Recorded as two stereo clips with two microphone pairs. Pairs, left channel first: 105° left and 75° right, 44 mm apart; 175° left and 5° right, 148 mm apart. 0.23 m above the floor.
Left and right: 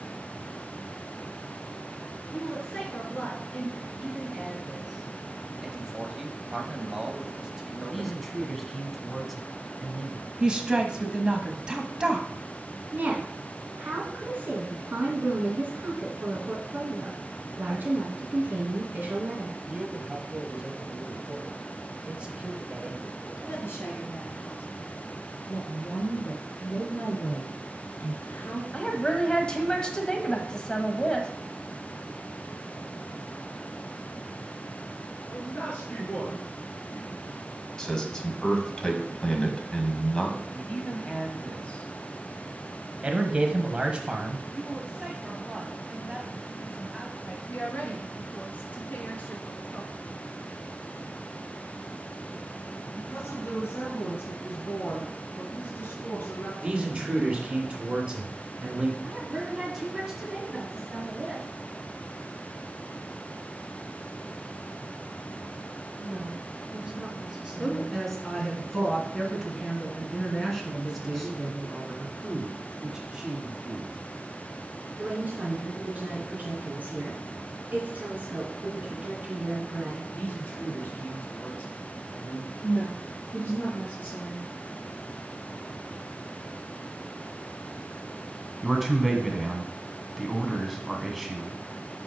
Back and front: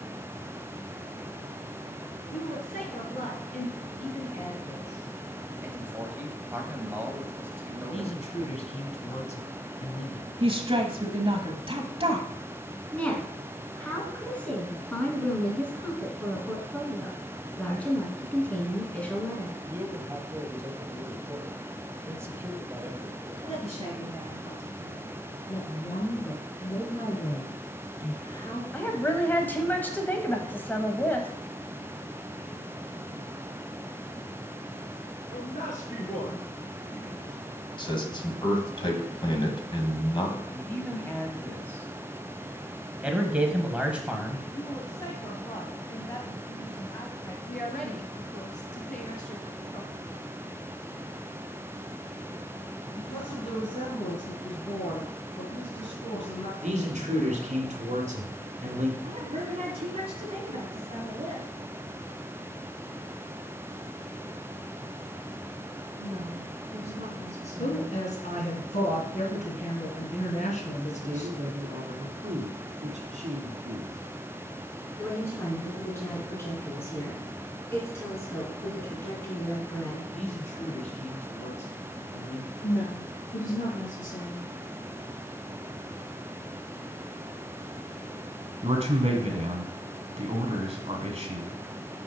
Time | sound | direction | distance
2.3 | a woman speaking | 170° left | 4 m
3.8 | a man speaking | 150° right | 2.5 m
5.6 | a man speaking | 45° right | 1.1 m
7.9 | a man speaking | 165° right | 1.5 m
10.4 | a woman speaking | 20° right | 1.2 m
12.9 | a woman speaking | 110° right | 2 m
19.7 | a man speaking | 55° right | 1.0 m
23.5 | a woman speaking | 130° left | 3.5 m
25.5 | a woman speaking | 115° left | 2.5 m
28.7 | a woman speaking | 120° left | 1.1 m
35.3 | a man speaking | 155° left | 4 m
37.8 | a man speaking | 170° left | 1.5 m
40.5 | a man speaking | 115° left | 1.6 m
43.0 | a man speaking | 80° right | 1.0 m
44.5 | a woman speaking | 145° right | 1.1 m
47.5 | a woman speaking | 155° left | 2.5 m
53.0 | a woman speaking | 130° left | 4.5 m
56.6 | a man speaking | 20° right | 2 m
59.0 | a woman speaking | 10° left | 2 m
66.0 | a woman speaking | 20° right | 2 m
67.6 | a woman speaking | 170° right | 2.5 m
70.8 | a woman speaking | 10° right | 2.5 m
75.0 | a woman speaking | 115° right | 2.5 m
80.1 | a man speaking | 145° left | 3 m
82.6 | a woman speaking | 155° left | 4.5 m
88.6 | a man speaking | 10° left | 1.8 m